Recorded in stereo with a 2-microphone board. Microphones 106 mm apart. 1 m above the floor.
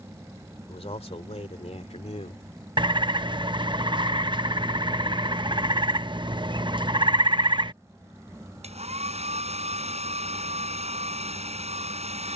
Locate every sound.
0.7 s a man speaking: 70° left (ahead or behind); by 2.4 s 85° left
2.8 s a bird: 50° right (ahead or behind)
8.6 s a hair dryer: 85° right